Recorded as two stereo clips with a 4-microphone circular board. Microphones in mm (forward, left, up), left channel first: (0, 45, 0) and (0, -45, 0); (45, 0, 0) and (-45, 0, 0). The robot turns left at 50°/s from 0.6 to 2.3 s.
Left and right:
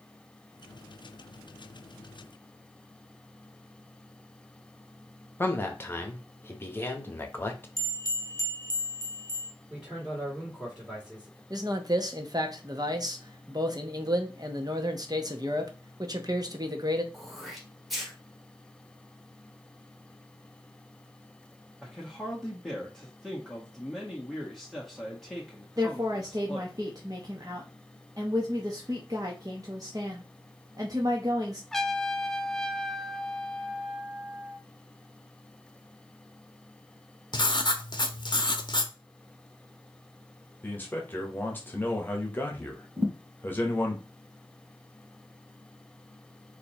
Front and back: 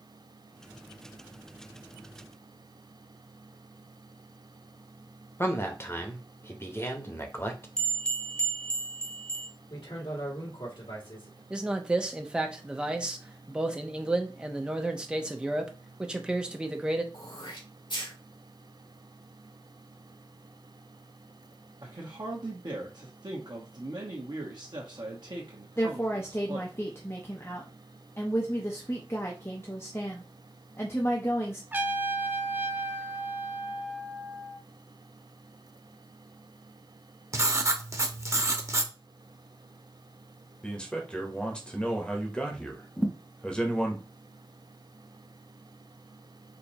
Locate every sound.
5.4 s a man speaking: 45° left, 1.0 m
7.8 s a bell: 75° left, 0.6 m
9.7 s a man speaking: 10° right, 2.5 m
11.5 s a man speaking: 105° right, 0.9 m
17.1 s throat clearing: straight ahead, 1.7 m
21.8 s a man speaking: straight behind, 1.0 m
25.8 s a woman speaking: 55° right, 0.7 m
31.7 s a trumpet: 170° left, 0.6 m
37.3 s writing: 125° left, 0.7 m
40.6 s a man speaking: 65° left, 1.1 m
43.0 s a thud: 85° right, 1.2 m